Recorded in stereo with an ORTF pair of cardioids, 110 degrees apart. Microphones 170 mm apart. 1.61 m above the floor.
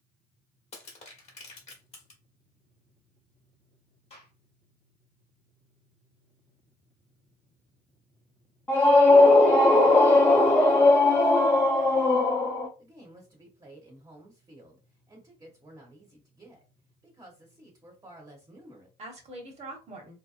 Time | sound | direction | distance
0.7 | crushing | 40° left | 1.2 m
4.1 | a gunshot | 35° left | 1.4 m
8.7 | a scream | 10° left | 0.5 m
12.8 | a woman speaking | 20° right | 1.0 m
19.0 | a woman speaking | 35° right | 1.2 m